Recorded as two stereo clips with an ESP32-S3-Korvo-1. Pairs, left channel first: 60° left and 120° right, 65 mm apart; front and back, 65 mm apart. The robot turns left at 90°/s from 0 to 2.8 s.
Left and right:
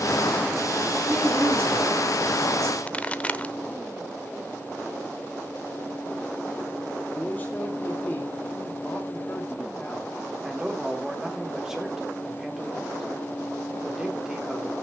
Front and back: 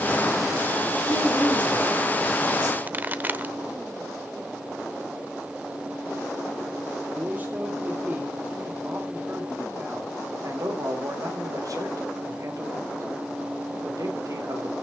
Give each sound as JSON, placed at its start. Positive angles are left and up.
{"t": 1.1, "sound": "a woman speaking", "azimuth_deg": -20, "distance_m": 9.5}
{"t": 2.9, "sound": "a pop", "azimuth_deg": 125, "distance_m": 0.8}
{"t": 7.2, "sound": "a man speaking", "azimuth_deg": 125, "distance_m": 2.0}
{"t": 10.4, "sound": "a man speaking", "azimuth_deg": 155, "distance_m": 3.0}